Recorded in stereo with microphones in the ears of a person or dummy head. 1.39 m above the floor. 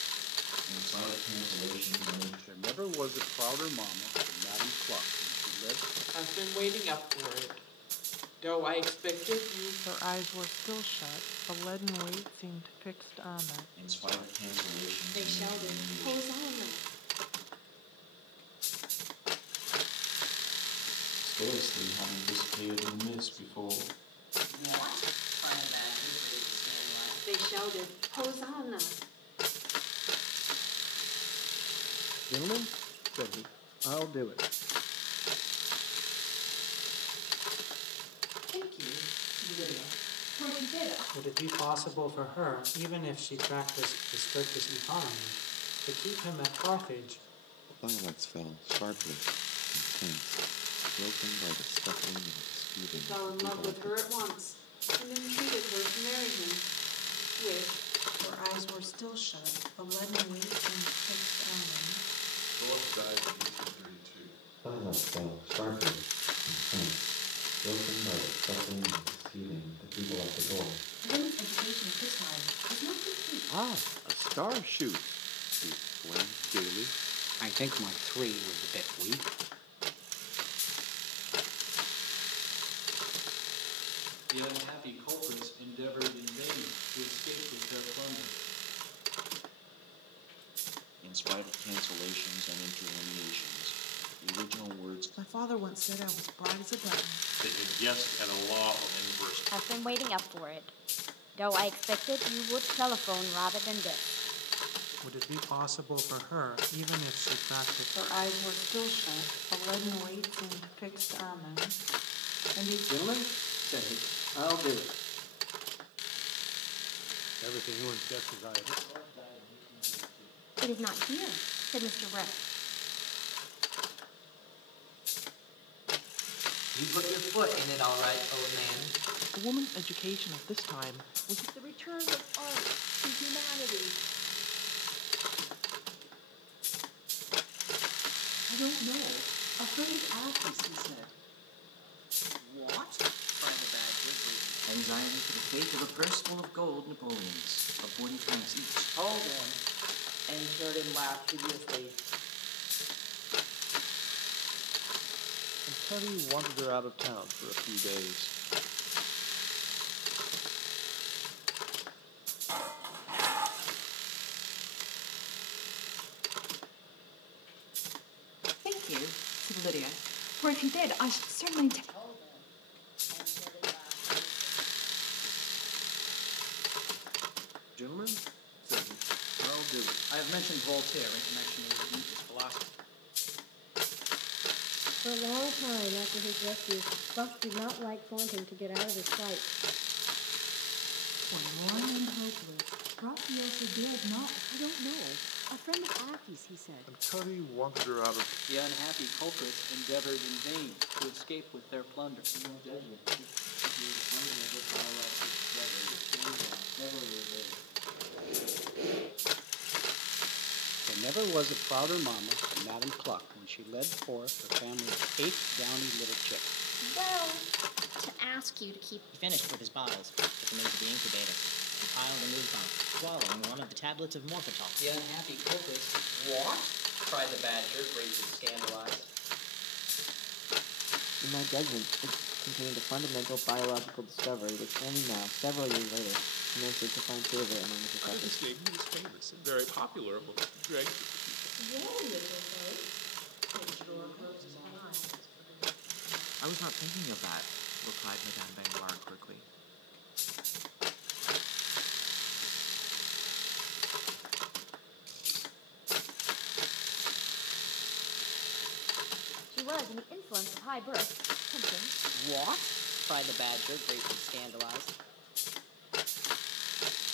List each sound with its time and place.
0.7 s a man speaking: 45° right (ahead or behind), 8 m
2.5 s a man speaking: 20° right (ahead or behind), 0.7 m
6.1 s a woman speaking: 5° left (ahead or behind), 3.5 m
9.8 s a woman speaking: 15° left (ahead or behind), 0.6 m
13.8 s a man speaking: 40° right (ahead or behind), 8 m
15.1 s a woman speaking: 50° right (ahead or behind), 3 m
21.2 s a man speaking: 25° left (ahead or behind), 7 m
24.5 s a man speaking: 80° right, 7.5 m
27.3 s a woman speaking: 10° right (ahead or behind), 3.5 m
32.3 s a man speaking: 15° left (ahead or behind), 0.5 m
38.5 s a woman speaking: 30° left (ahead or behind), 9 m
41.1 s a man speaking: 60° left (ahead or behind), 4.5 m
47.8 s a man speaking: 40° left (ahead or behind), 0.8 m
52.9 s a woman speaking: 15° left (ahead or behind), 4 m
58.2 s a woman speaking: 65° left (ahead or behind), 7 m
62.6 s a man speaking: 70° right (ahead or behind), 5.5 m
64.6 s a man speaking: 10° right (ahead or behind), 5.5 m
71.0 s a woman speaking: 30° left (ahead or behind), 7.5 m
73.5 s a man speaking: 15° right (ahead or behind), 0.5 m
77.4 s a man speaking: centre (ahead or behind), 0.9 m
84.3 s a man speaking: 85° right, 3.5 m
91.0 s a man speaking: 35° right (ahead or behind), 2.0 m
95.2 s a woman speaking: 80° left, 1.5 m
97.4 s a man speaking: 85° left, 3 m
99.5 s a woman speaking: 5° right (ahead or behind), 0.7 m
105.0 s a man speaking: 80° right, 0.9 m
108.0 s a woman speaking: 25° left (ahead or behind), 3 m
112.9 s a man speaking: 25° left (ahead or behind), 2.5 m
117.4 s a man speaking: 35° left (ahead or behind), 0.7 m
118.8 s a man speaking: 35° left (ahead or behind), 8.5 m
120.6 s a woman speaking: 15° left (ahead or behind), 1.9 m
126.8 s a man speaking: 80° left, 5.5 m
129.4 s a woman speaking: 10° left (ahead or behind), 0.6 m
131.6 s a woman speaking: 5° left (ahead or behind), 1.6 m
138.5 s a woman speaking: 65° right (ahead or behind), 2.0 m
142.4 s a man speaking: 65° right (ahead or behind), 1.7 m
144.7 s a man speaking: 85° right, 1.7 m
149.0 s a woman speaking: 5° right (ahead or behind), 2.5 m
155.7 s a man speaking: 35° right (ahead or behind), 0.7 m
162.5 s dishes clattering: 10° right (ahead or behind), 0.5 m
168.7 s a woman speaking: 50° left (ahead or behind), 1.8 m
171.9 s a woman speaking: 15° left (ahead or behind), 7 m
177.8 s a man speaking: 50° right (ahead or behind), 1.4 m
180.1 s a man speaking: 60° left (ahead or behind), 2 m
185.0 s a woman speaking: 15° right (ahead or behind), 1.0 m
191.3 s a woman speaking: 80° right, 1.7 m
194.5 s a woman speaking: 45° right (ahead or behind), 0.5 m
196.9 s a man speaking: 70° left (ahead or behind), 0.9 m
198.5 s a man speaking: 55° left (ahead or behind), 1.6 m
202.3 s a man speaking: 40° left (ahead or behind), 10 m
207.8 s a squeak: 80° right, 7.5 m
210.9 s a man speaking: 35° right (ahead or behind), 0.6 m
216.8 s a woman speaking: 15° left (ahead or behind), 1.6 m
219.1 s a man speaking: 45° right (ahead or behind), 0.9 m
224.8 s a man speaking: 50° left (ahead or behind), 4.5 m
226.1 s a man speaking: 15° right (ahead or behind), 5.5 m
231.2 s a man speaking: 20° left (ahead or behind), 0.7 m
238.0 s a woman speaking: 70° right (ahead or behind), 1.1 m
241.6 s a woman speaking: 55° right (ahead or behind), 3 m
243.8 s a woman speaking: 75° right (ahead or behind), 6.5 m
246.4 s a man speaking: 70° right (ahead or behind), 1.0 m
255.1 s scissors: 60° right (ahead or behind), 7.5 m
259.5 s a woman speaking: 10° left (ahead or behind), 1.0 m
262.1 s a man speaking: 30° right (ahead or behind), 0.6 m